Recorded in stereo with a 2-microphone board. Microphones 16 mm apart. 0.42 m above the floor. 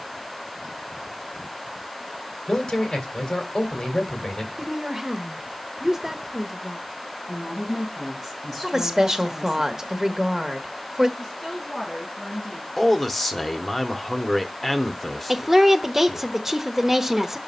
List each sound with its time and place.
2.5 s a man speaking: 50° left (ahead or behind), 2 m
4.6 s a woman speaking: 25° right (ahead or behind), 1.0 m
7.3 s a woman speaking: 5° right (ahead or behind), 3.5 m
8.6 s a woman speaking: 35° right (ahead or behind), 1.2 m
11.2 s a woman speaking: 20° left (ahead or behind), 4 m
12.8 s a man speaking: 10° left (ahead or behind), 0.8 m
15.3 s a woman speaking: 20° right (ahead or behind), 0.9 m